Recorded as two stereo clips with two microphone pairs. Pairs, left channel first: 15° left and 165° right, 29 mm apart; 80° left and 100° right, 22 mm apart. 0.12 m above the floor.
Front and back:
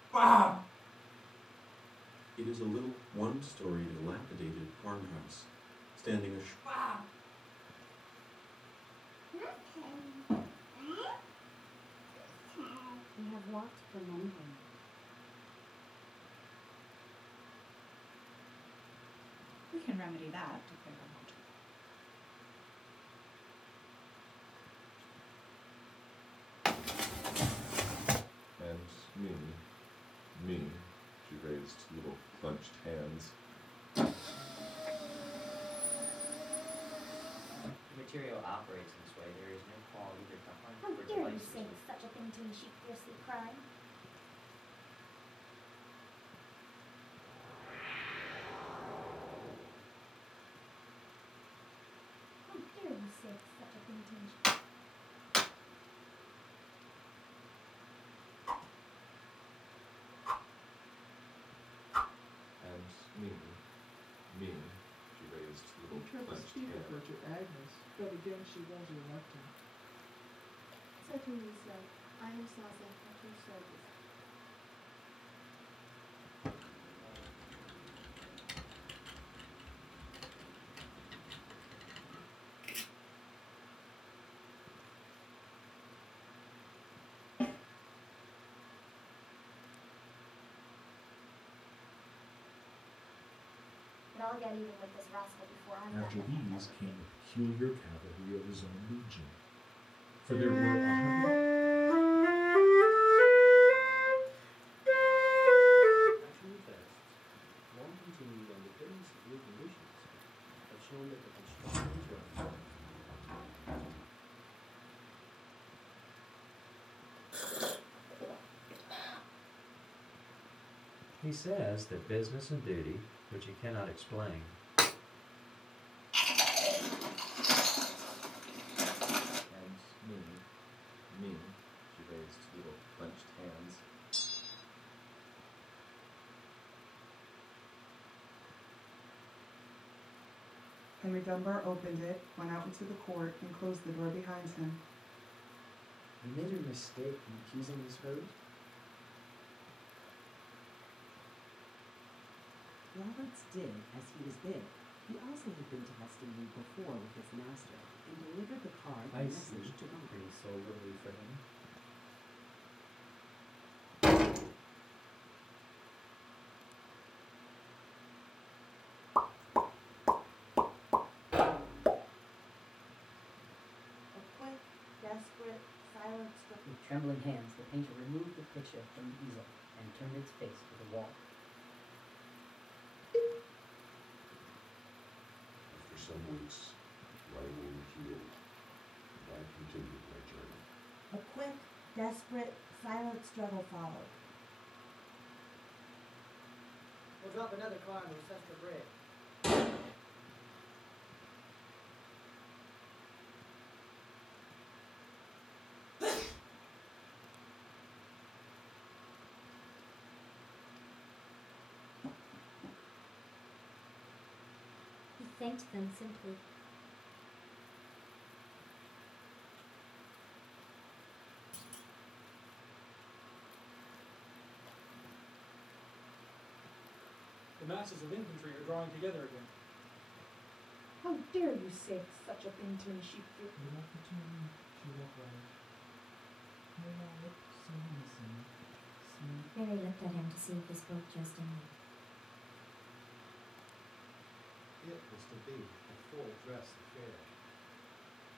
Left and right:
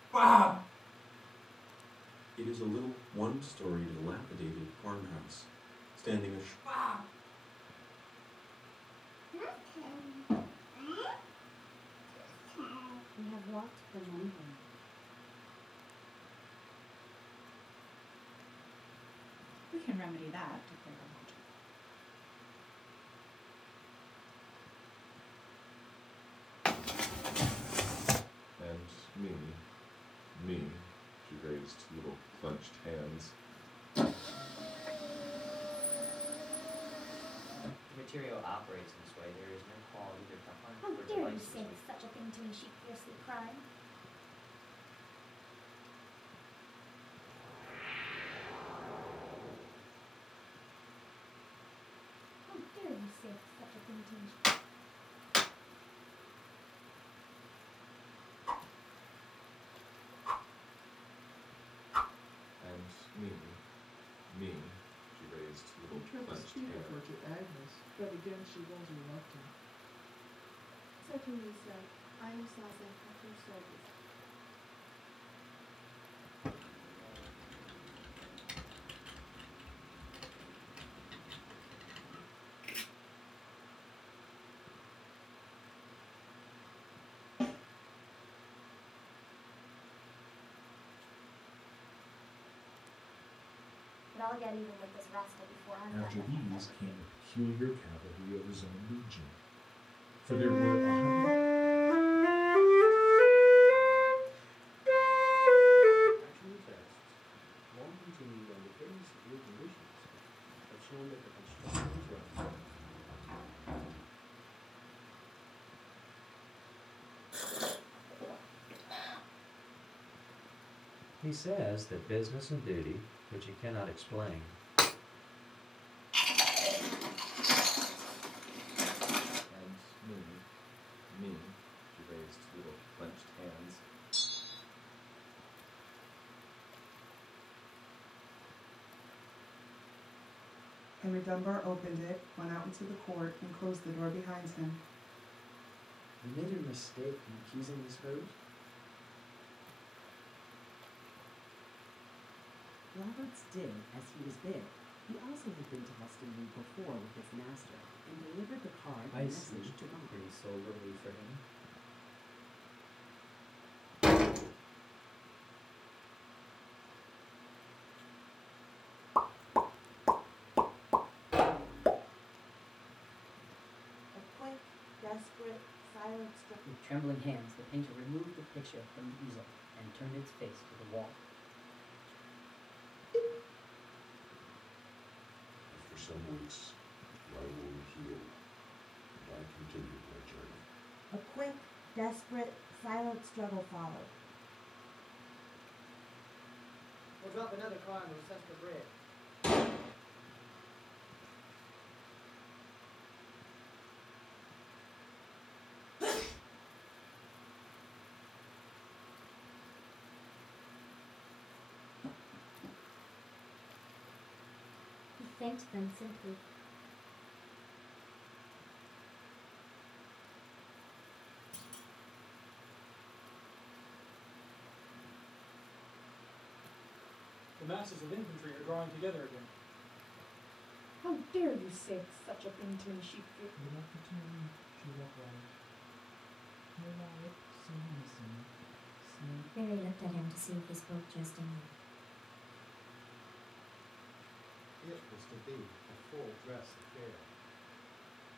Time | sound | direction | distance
0.1 | a shout | 15° left | 1.2 m
2.4 | a man speaking | 155° right | 1.8 m
6.7 | a shout | 160° right | 1.6 m
9.3 | a child speaking | 140° left | 1.7 m
13.2 | a woman speaking | straight ahead | 1.1 m
19.7 | a woman speaking | 125° left | 1.1 m
26.6 | running footsteps | 105° left | 1.0 m
28.6 | a man speaking | 105° right | 1.7 m
34.0 | a squeak | 115° left | 0.8 m
37.8 | a man speaking | 160° right | 1.8 m
40.8 | a woman speaking | 155° right | 1.2 m
47.2 | a whoosh | 75° right | 0.9 m
52.5 | a woman speaking | 85° left | 1.7 m
54.4 | a clap | 50° left | 1.2 m
58.5 | a whoosh | 80° right | 0.9 m
62.6 | a man speaking | 160° right | 1.4 m
65.9 | a woman speaking | 140° right | 1.9 m
71.0 | a woman speaking | 120° left | 1.4 m
76.4 | typing on a keyboard | 95° right | 0.8 m
82.6 | chopping | 105° left | 0.9 m
87.4 | a snare drum | 20° left | 0.5 m
94.1 | a woman speaking | 135° right | 1.4 m
95.9 | a man speaking | 50° right | 1.5 m
100.3 | a flute | 45° right | 0.6 m
106.2 | a man speaking | 110° left | 1.5 m
111.5 | a cupboard door | 40° right | 1.0 m
117.3 | a gasp | 125° right | 1.4 m
121.2 | a man speaking | 30° right | 1.2 m
124.8 | breaking glass | 130° left | 1.1 m
126.1 | chewing | 65° left | 1.4 m
129.5 | a man speaking | 90° right | 1.2 m
134.1 | a bell | 60° left | 0.9 m
141.0 | a woman speaking | 150° left | 1.4 m
146.2 | a man speaking | 135° right | 1.2 m
152.9 | a woman speaking | 20° left | 1.1 m
159.1 | a man speaking | 165° left | 1.9 m
164.0 | a door slam | 115° right | 1.1 m
169.2 | a pop | 120° right | 0.5 m
171.3 | knocking | straight behind | 1.7 m
174.1 | a woman speaking | 160° left | 2 m
176.7 | a man speaking | 145° left | 2.0 m
183.1 | a cowbell | 175° left | 1.6 m
185.7 | a man speaking | 155° right | 1.9 m
191.1 | a woman speaking | 85° left | 1.7 m
197.2 | a man speaking | 110° left | 1.5 m
199.4 | a gunshot | 90° left | 0.7 m
206.0 | a sneeze | 125° left | 1.3 m
212.0 | tapping | 70° left | 1.2 m
215.2 | a woman speaking | 75° left | 1.7 m
221.5 | a clunk | 130° left | 1.5 m
227.6 | a man speaking | 140° left | 1.6 m
231.0 | a woman speaking | 145° left | 2 m
233.6 | a woman speaking | 40° right | 1.5 m
239.6 | a woman speaking | straight behind | 1.7 m
244.8 | a man speaking | 90° left | 1.9 m